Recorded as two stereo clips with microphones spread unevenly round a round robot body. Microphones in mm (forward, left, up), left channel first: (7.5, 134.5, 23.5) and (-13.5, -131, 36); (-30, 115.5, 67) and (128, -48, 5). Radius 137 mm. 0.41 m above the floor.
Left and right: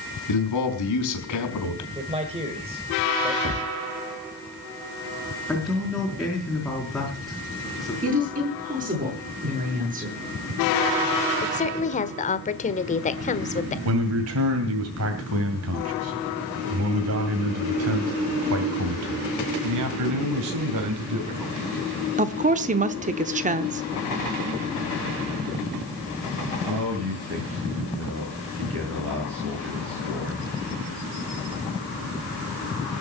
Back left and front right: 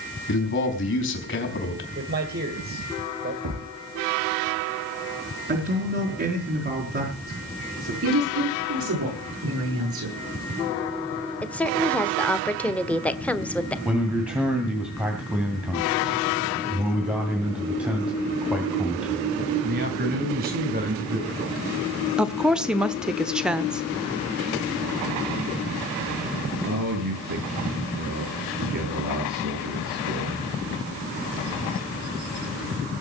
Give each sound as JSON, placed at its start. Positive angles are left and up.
{"t": 0.3, "sound": "a man speaking", "azimuth_deg": 95, "distance_m": 4.5}
{"t": 1.9, "sound": "a man speaking", "azimuth_deg": -30, "distance_m": 2.0}
{"t": 3.4, "sound": "a thud", "azimuth_deg": -50, "distance_m": 5.0}
{"t": 5.5, "sound": "a man speaking", "azimuth_deg": -5, "distance_m": 4.0}
{"t": 8.0, "sound": "a woman speaking", "azimuth_deg": -35, "distance_m": 9.0}
{"t": 11.4, "sound": "a woman speaking", "azimuth_deg": 35, "distance_m": 1.4}
{"t": 13.8, "sound": "a man speaking", "azimuth_deg": -125, "distance_m": 2.0}
{"t": 19.6, "sound": "a man speaking", "azimuth_deg": -90, "distance_m": 3.5}
{"t": 22.2, "sound": "a woman speaking", "azimuth_deg": -85, "distance_m": 0.9}
{"t": 26.6, "sound": "a man speaking", "azimuth_deg": -55, "distance_m": 7.0}